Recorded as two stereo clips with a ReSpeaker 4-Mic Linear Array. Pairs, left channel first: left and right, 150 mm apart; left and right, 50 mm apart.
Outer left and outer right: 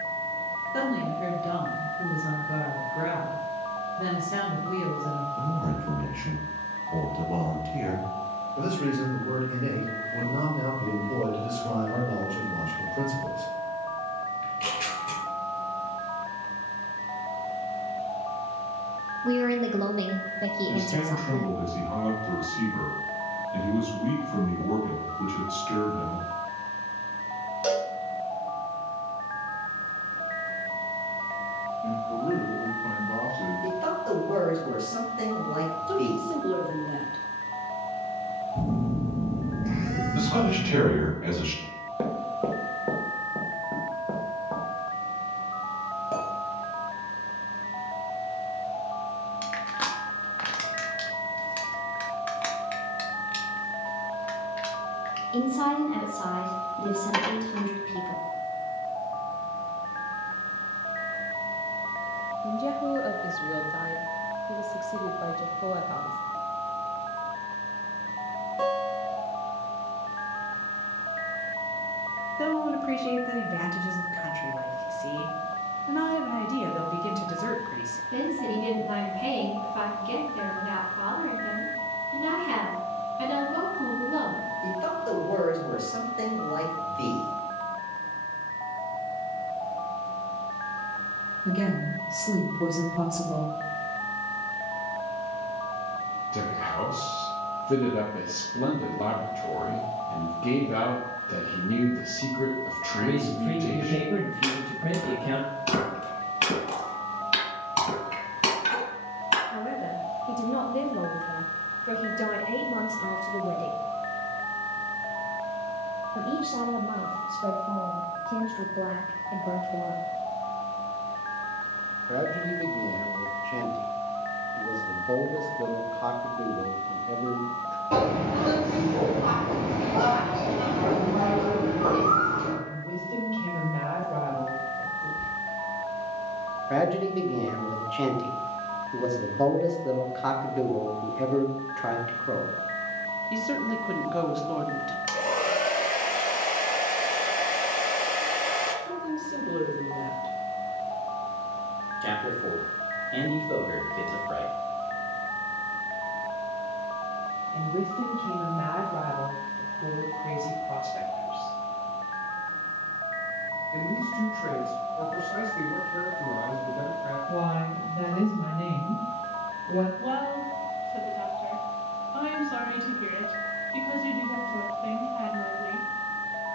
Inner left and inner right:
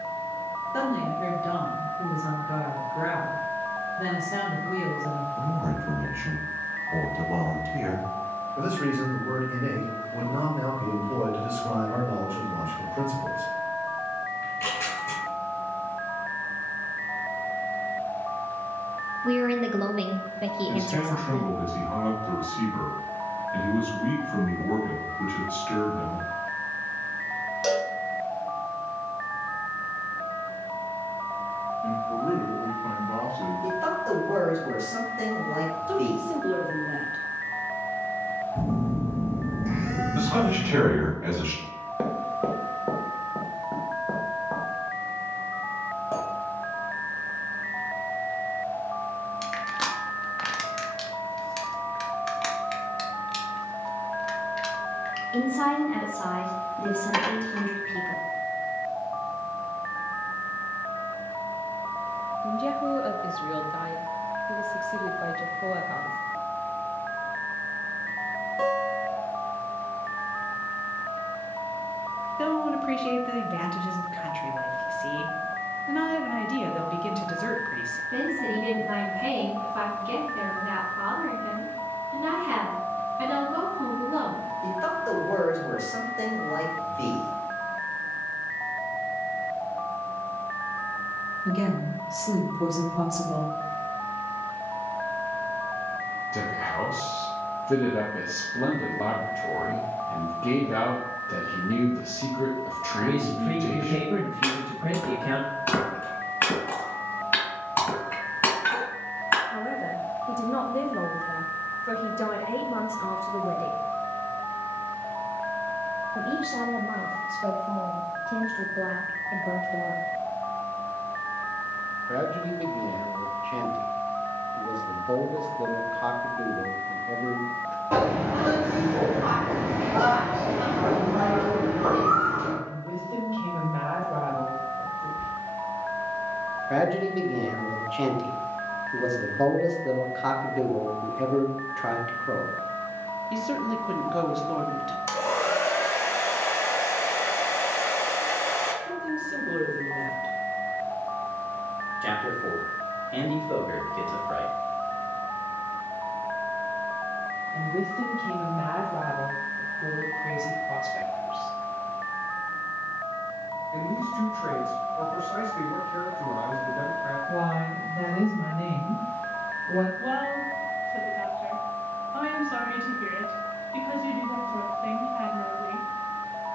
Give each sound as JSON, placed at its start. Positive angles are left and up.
{"t": 0.7, "sound": "a woman speaking", "side_deg": 80, "distance_m": 1.6}
{"t": 5.4, "sound": "a man speaking", "side_deg": -65, "distance_m": 1.0}
{"t": 8.6, "sound": "a man speaking", "side_deg": -55, "distance_m": 2.0}
{"t": 14.4, "sound": "tearing paper", "side_deg": 75, "distance_m": 1.6}
{"t": 19.2, "sound": "a woman speaking", "side_deg": -25, "distance_m": 0.7}
{"t": 20.7, "sound": "a man speaking", "side_deg": 45, "distance_m": 1.7}
{"t": 27.6, "sound": "a cowbell", "side_deg": -10, "distance_m": 0.7}
{"t": 31.8, "sound": "a man speaking", "side_deg": 55, "distance_m": 1.6}
{"t": 33.6, "sound": "a man speaking", "side_deg": -70, "distance_m": 1.5}
{"t": 35.9, "sound": "a woman speaking", "side_deg": -35, "distance_m": 0.8}
{"t": 38.5, "sound": "a phone buzzing", "side_deg": -75, "distance_m": 2.5}
{"t": 40.1, "sound": "a man speaking", "side_deg": -70, "distance_m": 2.0}
{"t": 41.6, "sound": "knocking", "side_deg": -35, "distance_m": 0.9}
{"t": 46.1, "sound": "a clink", "side_deg": 70, "distance_m": 1.1}
{"t": 49.4, "sound": "crushing", "side_deg": 10, "distance_m": 0.7}
{"t": 55.3, "sound": "a woman speaking", "side_deg": 35, "distance_m": 1.0}
{"t": 57.1, "sound": "dishes clattering", "side_deg": 0, "distance_m": 0.8}
{"t": 62.4, "sound": "a woman speaking", "side_deg": 25, "distance_m": 0.5}
{"t": 68.6, "sound": "a guitar", "side_deg": -5, "distance_m": 0.8}
{"t": 72.4, "sound": "a woman speaking", "side_deg": 20, "distance_m": 0.7}
{"t": 78.1, "sound": "a woman speaking", "side_deg": -60, "distance_m": 2.5}
{"t": 84.6, "sound": "a man speaking", "side_deg": 75, "distance_m": 1.4}
{"t": 91.5, "sound": "a woman speaking", "side_deg": -5, "distance_m": 1.0}
{"t": 96.3, "sound": "a man speaking", "side_deg": 55, "distance_m": 0.7}
{"t": 103.0, "sound": "a man speaking", "side_deg": -45, "distance_m": 1.1}
{"t": 104.4, "sound": "chopping", "side_deg": 50, "distance_m": 2.0}
{"t": 109.5, "sound": "a man speaking", "side_deg": 55, "distance_m": 0.7}
{"t": 116.2, "sound": "a woman speaking", "side_deg": -35, "distance_m": 0.6}
{"t": 122.1, "sound": "a man speaking", "side_deg": -25, "distance_m": 0.7}
{"t": 127.9, "sound": "a bird", "side_deg": -65, "distance_m": 1.6}
{"t": 132.6, "sound": "a woman speaking", "side_deg": -80, "distance_m": 2.5}
{"t": 135.2, "sound": "whispering", "side_deg": -70, "distance_m": 2.5}
{"t": 136.7, "sound": "a man speaking", "side_deg": 0, "distance_m": 0.7}
{"t": 143.3, "sound": "a woman speaking", "side_deg": 0, "distance_m": 0.7}
{"t": 145.1, "sound": "a hair dryer", "side_deg": 65, "distance_m": 0.7}
{"t": 148.8, "sound": "a woman speaking", "side_deg": -25, "distance_m": 1.0}
{"t": 152.0, "sound": "a man speaking", "side_deg": -35, "distance_m": 1.0}
{"t": 157.5, "sound": "a woman speaking", "side_deg": -35, "distance_m": 0.8}
{"t": 163.7, "sound": "a man speaking", "side_deg": 70, "distance_m": 1.8}
{"t": 167.3, "sound": "a woman speaking", "side_deg": 65, "distance_m": 1.7}
{"t": 170.0, "sound": "a woman speaking", "side_deg": -35, "distance_m": 1.1}